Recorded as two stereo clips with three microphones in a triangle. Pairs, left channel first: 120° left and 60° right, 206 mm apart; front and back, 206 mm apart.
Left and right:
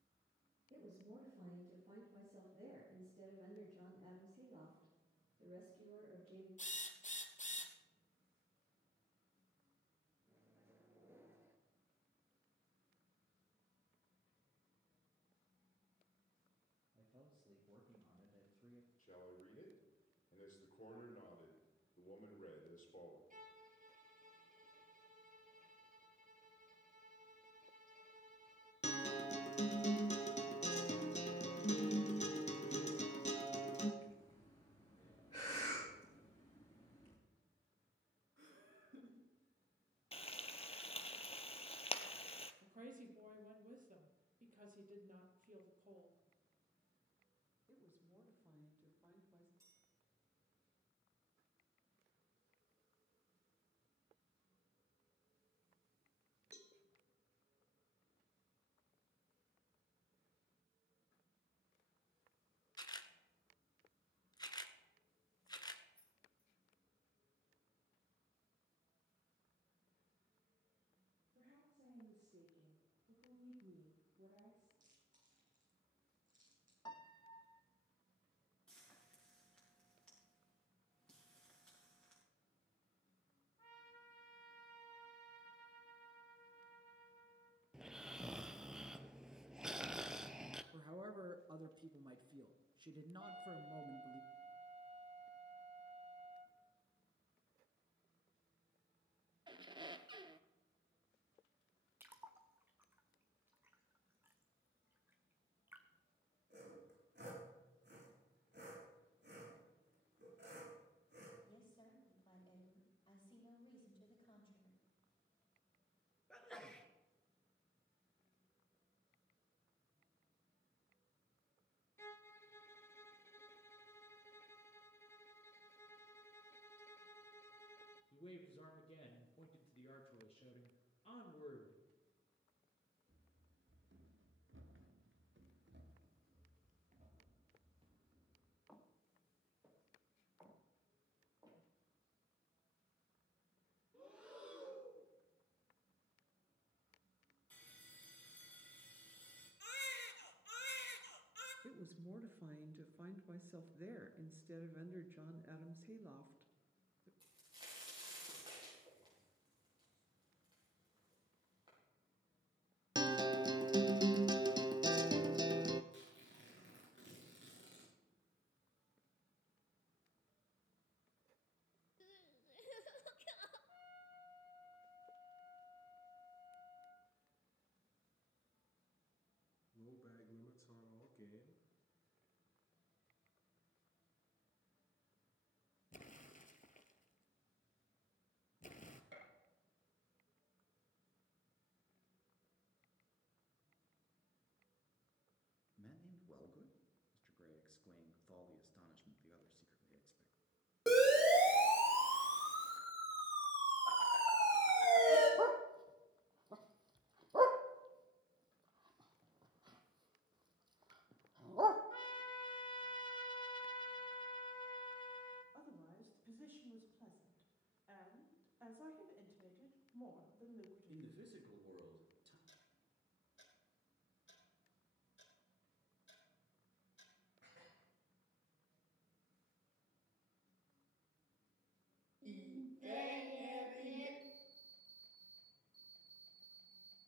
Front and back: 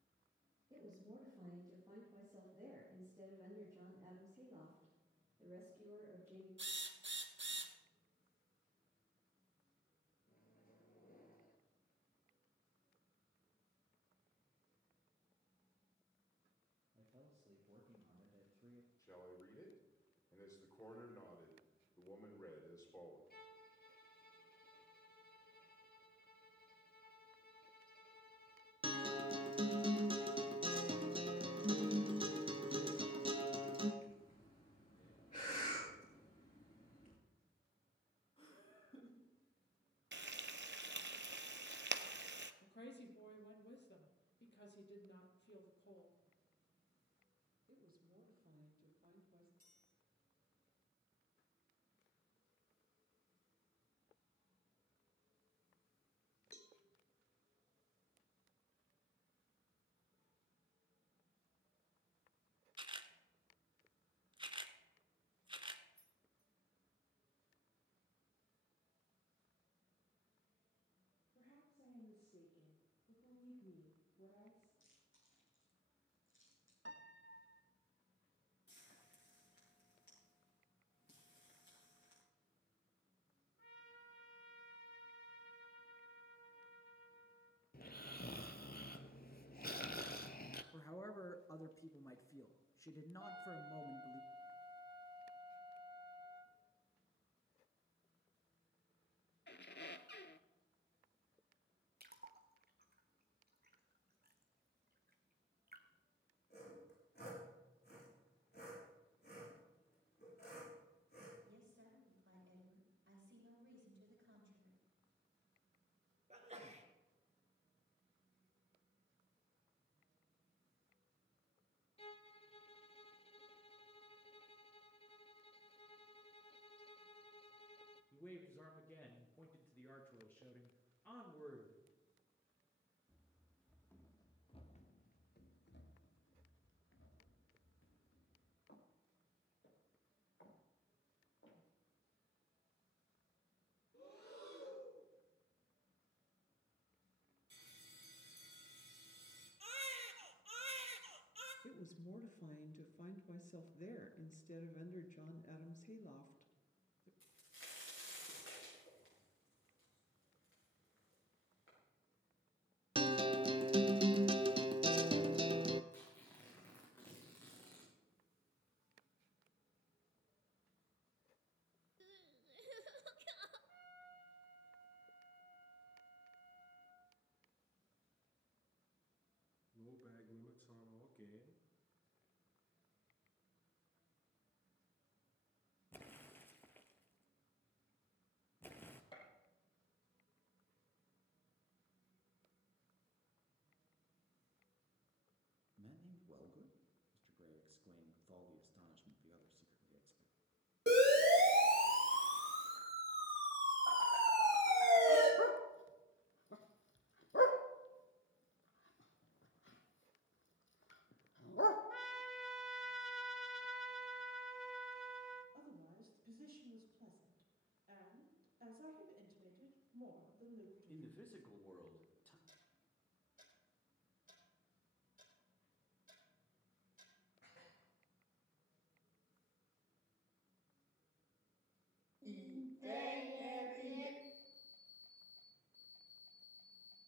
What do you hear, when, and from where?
0.7 s a woman speaking: 110° right, 5.5 m; by 6.5 s 105° right, 9 m
6.6 s a drill: 170° left, 1.3 m
10.3 s a microwave: 15° left, 1.7 m
16.9 s a man speaking: 125° right, 3 m
19.0 s a man speaking: 70° left, 4 m
23.3 s a violin: 20° right, 2.5 m
28.8 s a guitar: 140° left, 1.4 m
34.0 s breathing: 50° left, 5 m
38.4 s laughter: 60° right, 7.5 m
40.1 s frying: 175° left, 0.8 m
42.6 s a woman speaking: 15° right, 3 m
47.7 s a woman speaking: 140° right, 3.5 m
49.6 s a chime: 135° right, 8.5 m
56.5 s a cowbell: 150° left, 2 m
62.8 s a camera shutter: 160° left, 0.8 m
66.0 s keys jangling: 35° left, 3.5 m
71.3 s a woman speaking: 35° right, 4.5 m
74.8 s chewing: 10° right, 4.5 m
76.8 s a piano: 175° right, 0.9 m
78.7 s frying: 35° left, 7.5 m
83.6 s a trumpet: 170° right, 6 m
87.7 s snoring: 25° left, 0.8 m
90.7 s a man speaking: 50° right, 1.2 m
93.2 s a trumpet: 115° right, 1.1 m
99.5 s a squeak: 5° left, 0.7 m
102.0 s a splash: 140° right, 1.5 m
106.5 s sawing: 35° right, 8.5 m
111.5 s a woman speaking: 175° right, 8 m
116.3 s a sneeze: 155° right, 2 m
122.0 s a violin: 45° left, 0.7 m
128.1 s a man speaking: 75° left, 2 m
133.1 s running footsteps: 95° right, 2.0 m; by 138.6 s 10° left, 3 m
138.7 s footsteps: 30° left, 2 m; by 141.6 s 10° left, 5 m
143.9 s breathing: 25° left, 3.5 m
147.5 s a bell: 160° right, 3.5 m
149.6 s a baby crying: 125° left, 1.3 m
151.6 s a woman speaking: 15° left, 1.4 m
157.2 s a crack: 5° left, 7.5 m
162.9 s a guitar: 120° right, 0.7 m
165.9 s tearing paper: 80° right, 5 m
172.0 s crying: 165° left, 0.5 m
173.7 s a trumpet: 5° right, 5.5 m
179.7 s a man speaking: 65° left, 1.6 m
185.9 s an explosion: 75° left, 1.1 m
189.1 s a gunshot: 65° right, 4 m
195.8 s a man speaking: 160° right, 1.7 m
200.9 s a siren: 150° right, 6 m; by 205.3 s 105° right, 9 m
205.4 s a dog barking: 10° left, 1.3 m
211.9 s a trumpet: 95° left, 1.4 m
215.5 s a woman speaking: 140° right, 4.5 m
220.9 s a man speaking: 80° right, 3.5 m
222.5 s ticking: 135° left, 3.5 m
227.4 s dishes clattering: 30° right, 4.5 m
232.2 s singing: 105° right, 2.5 m
234.2 s an alarm clock: 100° right, 4 m